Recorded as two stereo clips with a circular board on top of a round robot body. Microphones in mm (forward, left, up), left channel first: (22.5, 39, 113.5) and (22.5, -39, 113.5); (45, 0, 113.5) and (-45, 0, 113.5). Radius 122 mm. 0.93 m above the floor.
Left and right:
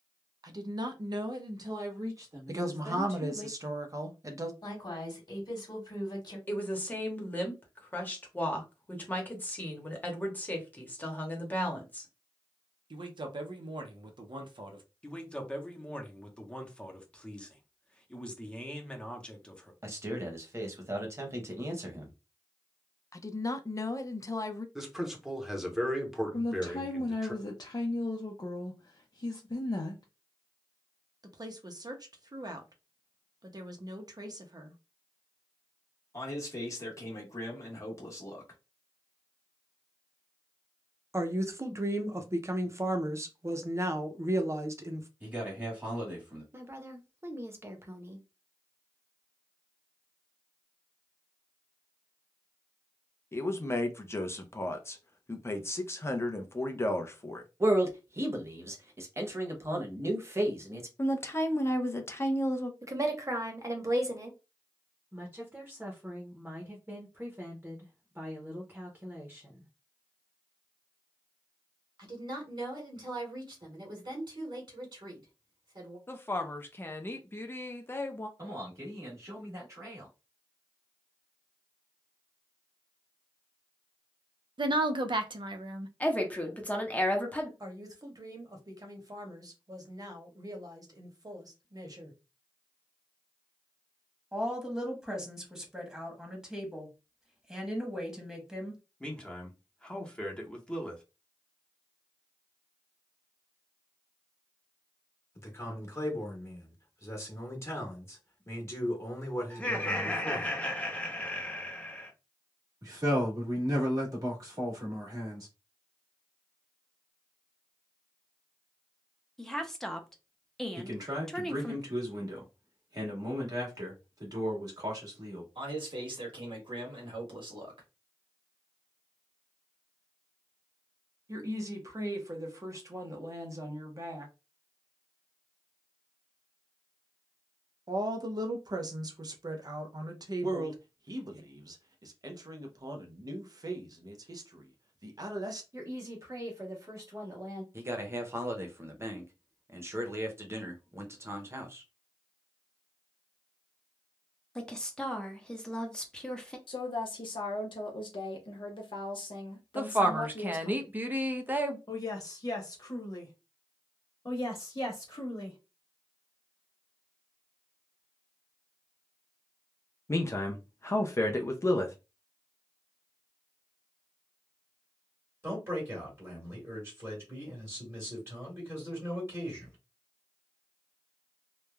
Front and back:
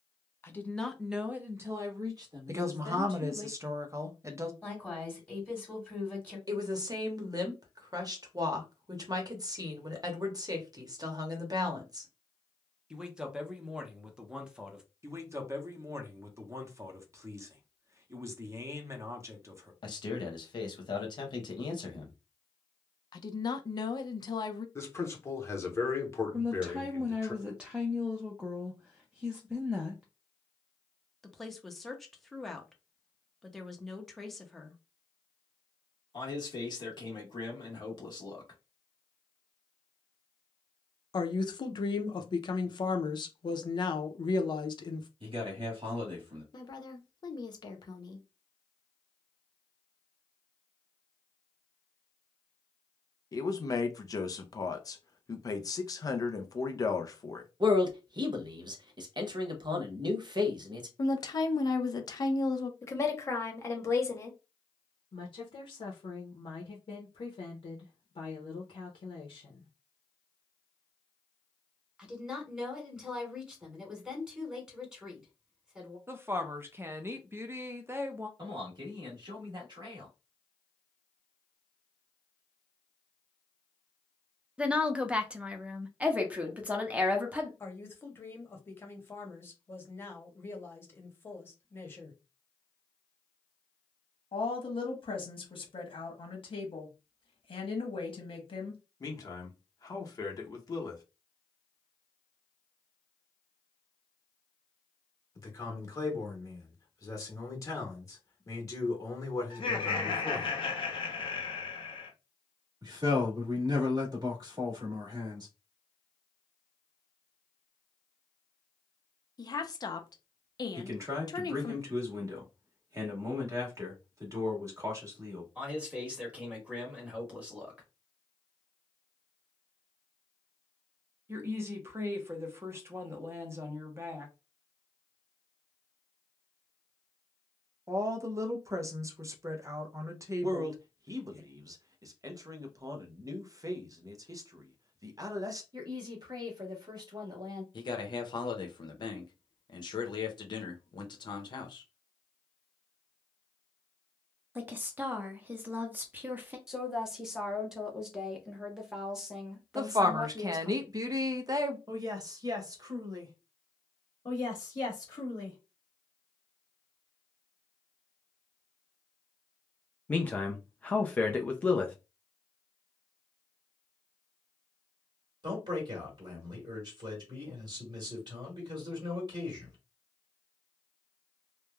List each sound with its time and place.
0.4 s a woman speaking: 60° right, 0.6 m; by 3.5 s 150° right, 1.5 m
2.5 s a woman speaking: 130° right, 0.6 m
4.6 s a woman speaking: 75° left, 1.5 m
6.5 s a woman speaking: 150° left, 0.9 m
12.9 s a man speaking: 100° right, 0.6 m
15.0 s a man speaking: 155° left, 0.8 m
19.8 s a man speaking: 35° right, 0.8 m
23.1 s a woman speaking: 40° left, 0.5 m
24.8 s a man speaking: 10° right, 1.0 m
26.3 s a woman speaking: 105° left, 0.6 m
31.2 s a woman speaking: 85° right, 0.7 m
36.1 s a man speaking: 40° left, 1.0 m
41.1 s a woman speaking: 35° right, 0.6 m
45.2 s a man speaking: 160° right, 1.6 m
46.5 s a woman speaking: 35° right, 0.7 m
53.3 s a man speaking: 40° left, 0.6 m
57.6 s a man speaking: 145° right, 0.7 m
61.0 s a woman speaking: 35° left, 0.7 m
62.8 s a woman speaking: 50° right, 0.9 m
65.1 s a woman speaking: 20° right, 0.7 m
72.0 s a woman speaking: 100° right, 1.6 m
76.1 s a woman speaking: 130° left, 0.5 m
78.4 s a man speaking: 140° right, 1.3 m
84.6 s a woman speaking: 100° right, 0.5 m
86.0 s a woman speaking: 130° left, 0.8 m
87.6 s a woman speaking: 60° right, 0.9 m
94.3 s a woman speaking: 5° right, 1.0 m
99.0 s a man speaking: 20° left, 1.0 m
105.3 s a man speaking: 45° left, 1.3 m
109.5 s laughter: 15° left, 0.9 m
112.8 s a man speaking: 135° right, 1.4 m
119.4 s a woman speaking: 5° left, 0.7 m
120.8 s a man speaking: 130° right, 1.3 m
125.5 s a man speaking: 105° right, 1.3 m
131.3 s a woman speaking: 125° right, 0.9 m
137.9 s a woman speaking: 125° right, 0.6 m
140.4 s a man speaking: 130° right, 0.6 m
145.7 s a woman speaking: 140° right, 1.3 m
147.7 s a man speaking: 35° right, 0.7 m
154.6 s a woman speaking: 150° left, 0.8 m
156.7 s a woman speaking: 95° left, 0.9 m
159.8 s a woman speaking: 150° right, 0.6 m
161.9 s a woman speaking: 130° left, 0.8 m
164.2 s a woman speaking: 45° left, 1.2 m
170.1 s a man speaking: 65° left, 0.5 m
175.4 s a man speaking: 150° right, 1.5 m